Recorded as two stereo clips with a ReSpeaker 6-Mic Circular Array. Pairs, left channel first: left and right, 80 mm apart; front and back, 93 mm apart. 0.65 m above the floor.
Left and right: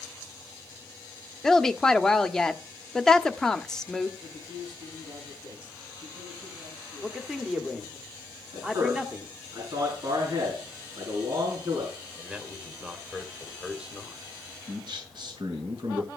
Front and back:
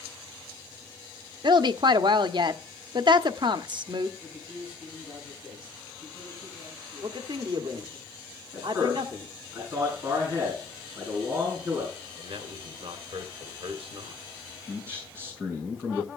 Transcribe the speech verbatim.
It'll be quite a while yet, but that's a promise, Smoot. What good thing do you bring? I bring nothing. I saw it far ahead, like a long pillar. And that which is not hurt hurts not. Each string from the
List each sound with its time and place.
1.4 s a woman speaking: 170° left, 1.0 m
4.2 s a man speaking: 105° right, 7 m
7.0 s a man speaking: 175° right, 1.8 m
8.5 s a man speaking: 125° right, 8.5 m
12.2 s a man speaking: 170° right, 3 m
14.7 s a man speaking: 115° right, 7 m